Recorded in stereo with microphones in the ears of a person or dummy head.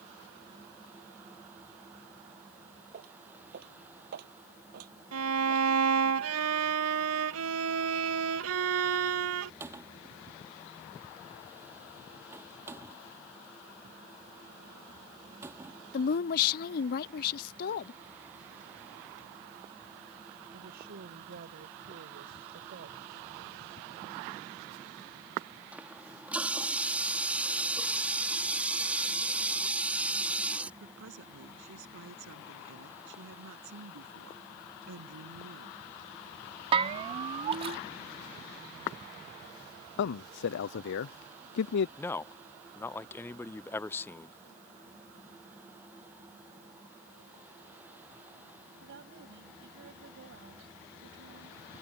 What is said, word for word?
The moon was shining right where she stood. It was surely rather curious but presently she spied something in it she had not seen before, and drew near. Um, said Elzevir. Give me a... No, not like anybody you've ever seen.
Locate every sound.
2.9 s footsteps: 50° right (ahead or behind); by 6.1 s 45° right (ahead or behind)
5.1 s a violin: 85° right
9.6 s a cupboard door: 20° right (ahead or behind)
15.9 s a woman speaking: 50° left (ahead or behind)
20.5 s a woman speaking: 50° right (ahead or behind)
25.7 s a running tap: 5° right (ahead or behind)
30.8 s a woman speaking: 70° right (ahead or behind)
36.7 s a bell: 30° right (ahead or behind)
40.0 s a man speaking: 65° left (ahead or behind)
42.0 s a man speaking: 10° left (ahead or behind)
48.8 s a woman speaking: 70° right (ahead or behind)